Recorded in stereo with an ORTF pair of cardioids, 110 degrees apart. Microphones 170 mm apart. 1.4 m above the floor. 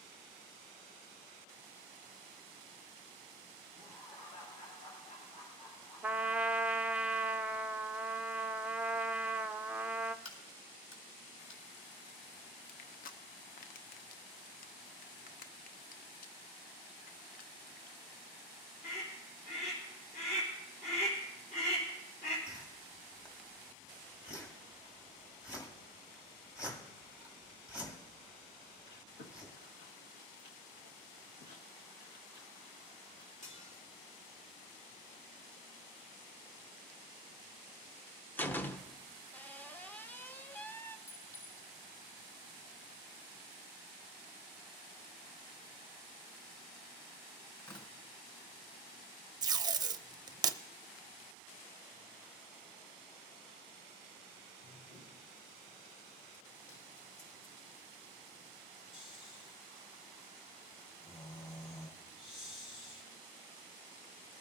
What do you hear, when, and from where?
3.8 s laughter: 20° left, 1.3 m; by 7.0 s 45° left, 3.5 m
6.0 s a trumpet: 10° right, 0.5 m
10.2 s a crack: 45° left, 3 m
12.7 s crushing: 55° left, 0.8 m
18.8 s a scream: 50° left, 3.5 m
22.5 s a whoosh: 20° left, 2.5 m
28.9 s chewing: 70° left, 1.6 m
33.4 s dishes clattering: 45° left, 3.5 m
38.4 s a door slam: 10° left, 0.8 m
41.1 s a clink: 20° left, 5 m
47.6 s tearing paper: 25° left, 4.5 m
49.4 s tape being pulled: 25° right, 0.7 m
54.6 s running footsteps: 45° left, 4.5 m
58.9 s snoring: 30° left, 4 m